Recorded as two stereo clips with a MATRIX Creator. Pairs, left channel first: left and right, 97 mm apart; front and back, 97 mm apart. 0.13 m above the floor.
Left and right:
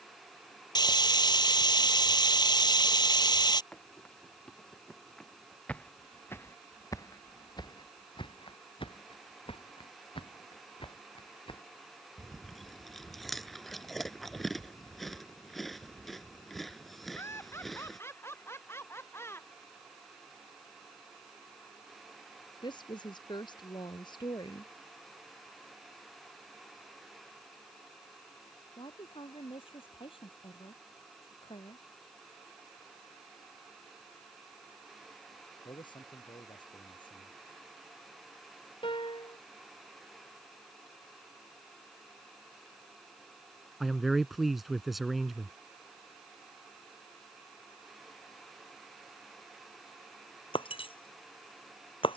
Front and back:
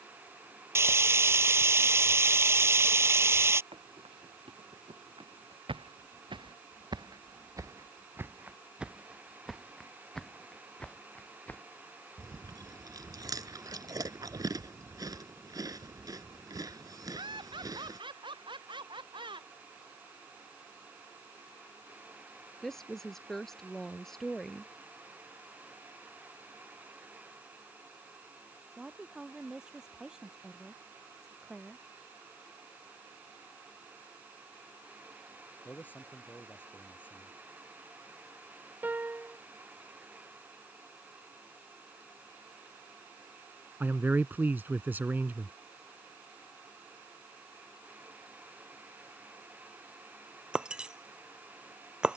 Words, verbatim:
This was his first long story. Why do you call her Mistress Patience, Edward? Claire? There was something very wistful in the song. I am very pleased with this arrangement.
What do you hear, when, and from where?
0.8 s frying: 120° left
3.7 s running footsteps: 170° left
5.7 s footsteps: 165° left; by 11.6 s 70° left
12.2 s chewing: straight behind
17.1 s laughter: 155° left
22.6 s a woman speaking: 85° left
28.8 s a woman speaking: 100° left
35.6 s a man speaking: 70° left
38.8 s a piano: 110° left
43.8 s a man speaking: 175° right
50.5 s breaking glass: 100° left